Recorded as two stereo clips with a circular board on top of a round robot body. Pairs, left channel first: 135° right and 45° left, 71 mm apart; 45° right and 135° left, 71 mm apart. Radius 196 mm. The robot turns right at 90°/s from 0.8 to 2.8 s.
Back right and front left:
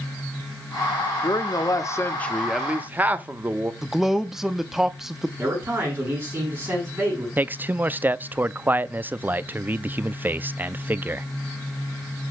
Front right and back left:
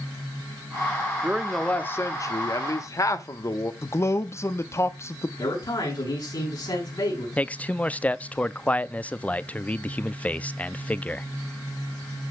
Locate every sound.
1.2 s a man speaking: 160° right, 1.4 m; by 3.7 s 20° right, 1.4 m
3.8 s a man speaking: 40° right, 1.1 m
5.4 s a man speaking: 20° right, 8 m
7.4 s a man speaking: 5° left, 0.7 m